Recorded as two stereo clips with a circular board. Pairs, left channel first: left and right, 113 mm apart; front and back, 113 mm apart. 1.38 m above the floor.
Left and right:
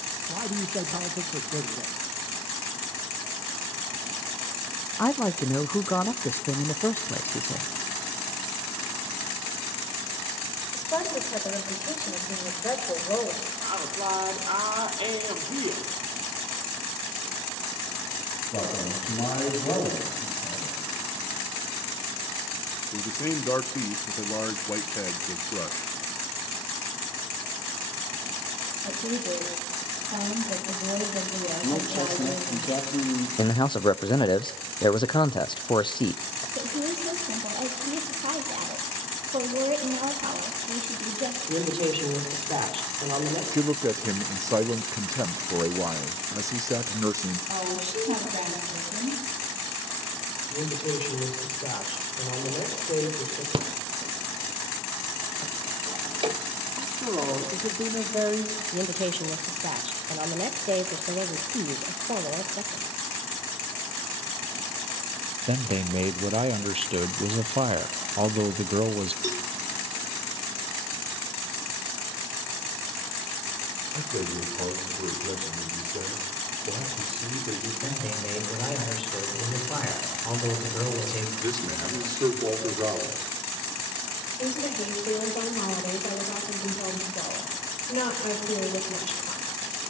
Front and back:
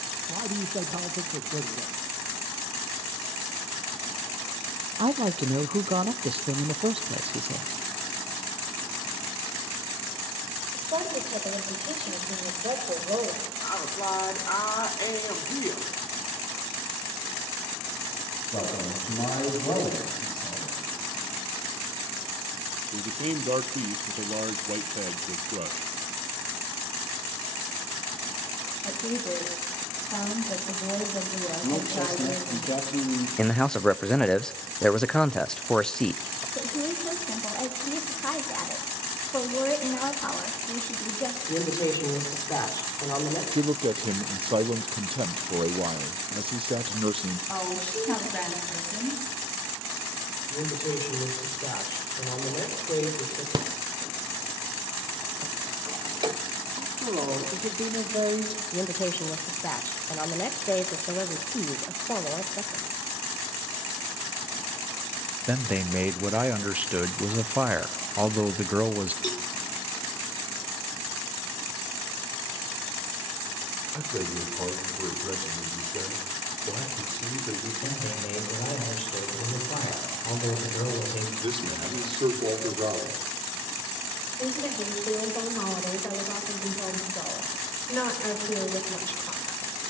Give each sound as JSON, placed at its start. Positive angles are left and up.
{"t": 0.3, "sound": "a man speaking", "azimuth_deg": -140, "distance_m": 1.1}
{"t": 5.0, "sound": "a woman speaking", "azimuth_deg": 160, "distance_m": 0.6}
{"t": 10.7, "sound": "a woman speaking", "azimuth_deg": 150, "distance_m": 5.0}
{"t": 13.6, "sound": "a woman speaking", "azimuth_deg": -55, "distance_m": 3.0}
{"t": 18.5, "sound": "a man speaking", "azimuth_deg": 45, "distance_m": 9.0}
{"t": 22.9, "sound": "a man speaking", "azimuth_deg": 155, "distance_m": 1.0}
{"t": 28.8, "sound": "a woman speaking", "azimuth_deg": -65, "distance_m": 3.0}
{"t": 31.6, "sound": "a man speaking", "azimuth_deg": 45, "distance_m": 2.5}
{"t": 33.4, "sound": "a man speaking", "azimuth_deg": 85, "distance_m": 0.5}
{"t": 36.5, "sound": "a woman speaking", "azimuth_deg": -75, "distance_m": 3.0}
{"t": 41.5, "sound": "a woman speaking", "azimuth_deg": -55, "distance_m": 4.0}
{"t": 43.5, "sound": "a man speaking", "azimuth_deg": -150, "distance_m": 0.7}
{"t": 47.5, "sound": "a woman speaking", "azimuth_deg": -75, "distance_m": 8.0}
{"t": 50.5, "sound": "a woman speaking", "azimuth_deg": 55, "distance_m": 5.5}
{"t": 53.5, "sound": "a rattle", "azimuth_deg": -130, "distance_m": 0.6}
{"t": 56.8, "sound": "a woman speaking", "azimuth_deg": -150, "distance_m": 3.0}
{"t": 58.7, "sound": "a woman speaking", "azimuth_deg": -70, "distance_m": 1.4}
{"t": 65.5, "sound": "a man speaking", "azimuth_deg": -105, "distance_m": 0.6}
{"t": 69.2, "sound": "a cowbell", "azimuth_deg": -40, "distance_m": 1.3}
{"t": 73.9, "sound": "a man speaking", "azimuth_deg": -105, "distance_m": 4.5}
{"t": 77.8, "sound": "a man speaking", "azimuth_deg": 0, "distance_m": 5.0}
{"t": 81.4, "sound": "a man speaking", "azimuth_deg": -145, "distance_m": 3.5}
{"t": 84.4, "sound": "a woman speaking", "azimuth_deg": 70, "distance_m": 6.5}